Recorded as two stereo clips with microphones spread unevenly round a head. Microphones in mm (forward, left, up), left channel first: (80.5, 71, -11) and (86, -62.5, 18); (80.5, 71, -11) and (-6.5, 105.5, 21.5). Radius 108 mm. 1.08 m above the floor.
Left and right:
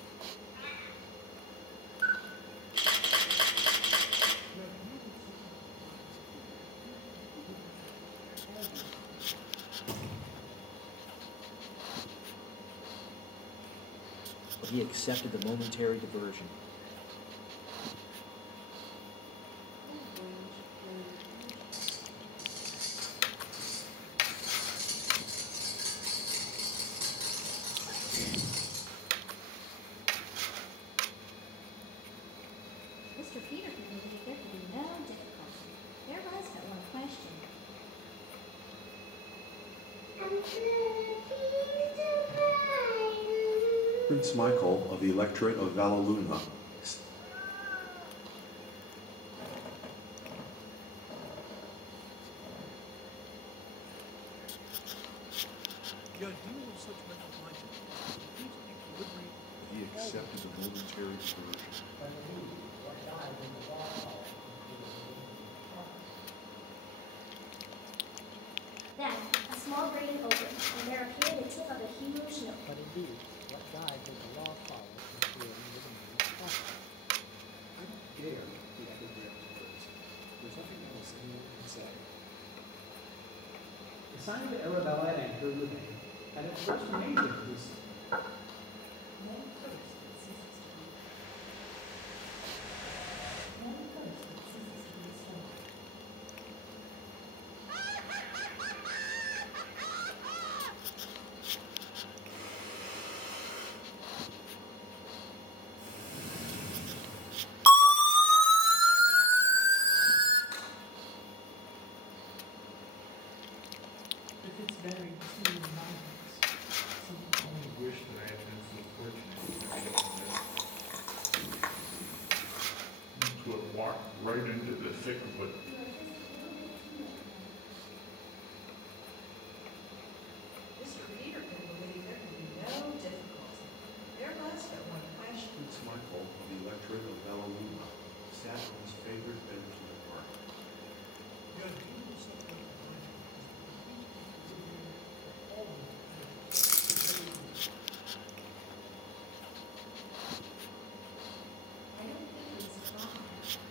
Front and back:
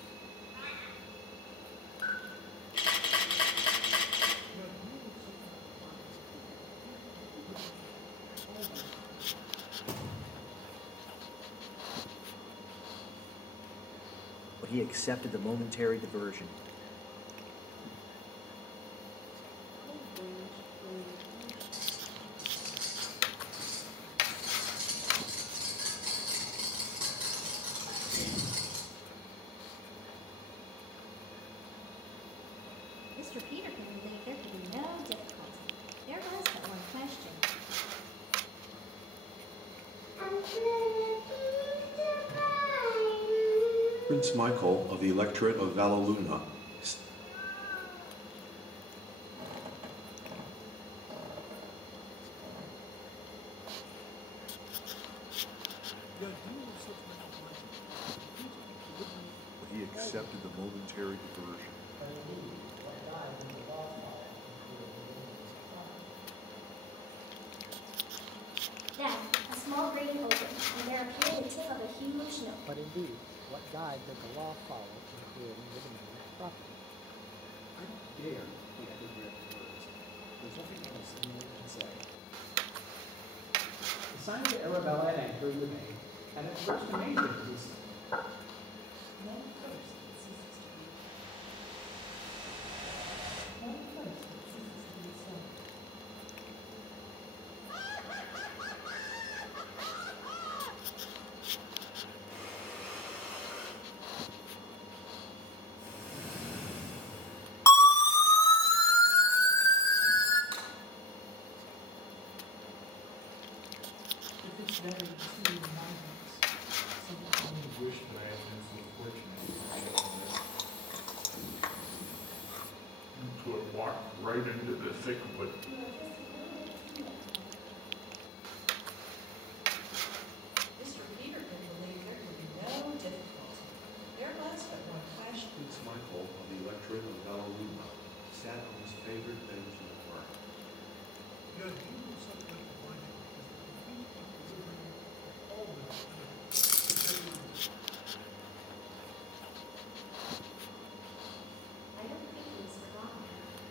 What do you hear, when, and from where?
0.5 s a cat meowing: 145° right, 4.5 m
2.0 s a camera shutter: 30° right, 1.8 m
4.5 s a man speaking: 165° right, 1.9 m
9.9 s a thud: 135° right, 9.5 m
14.6 s a man speaking: 40° left, 1.0 m
19.8 s a woman speaking: 115° right, 2 m
21.7 s a clink: 145° right, 1.8 m
27.9 s a sneeze: 175° right, 9.5 m
33.2 s a woman speaking: 155° left, 1.3 m
40.2 s singing: 105° right, 5 m
44.1 s a man speaking: 170° left, 1.4 m
47.0 s a cat meowing: 25° right, 1.9 m
49.4 s a squeak: 175° left, 4 m
56.1 s a man speaking: 5° left, 1.3 m
59.6 s a man speaking: 85° left, 1.0 m
62.0 s a man speaking: 175° left, 7.5 m
69.0 s a woman speaking: 170° left, 3.5 m
72.7 s a man speaking: 100° left, 0.7 m
77.8 s a man speaking: 70° right, 5.5 m
84.1 s a man speaking: 155° right, 2.5 m
86.7 s knocking: 95° right, 3.5 m
89.2 s a woman speaking: 170° right, 6 m
91.0 s a whoosh: 175° left, 6 m
93.5 s a woman speaking: 70° right, 6.5 m
97.7 s laughter: 85° right, 0.9 m
102.3 s breathing: 120° right, 2.5 m
107.7 s a siren: 25° left, 2 m; by 110.4 s 40° right, 1.5 m
110.5 s breaking glass: 155° left, 7 m
114.4 s a woman speaking: 170° right, 5 m
117.3 s a man speaking: 155° left, 6.5 m
119.4 s chewing: 15° left, 1.3 m
123.1 s a man speaking: 140° right, 9 m
125.6 s a woman speaking: 170° left, 10 m
130.8 s a woman speaking: 160° left, 6 m
135.6 s a man speaking: 145° right, 6 m
141.5 s a man speaking: 85° right, 9 m
146.5 s a crack: 20° left, 2.5 m
151.9 s a woman speaking: 140° right, 6 m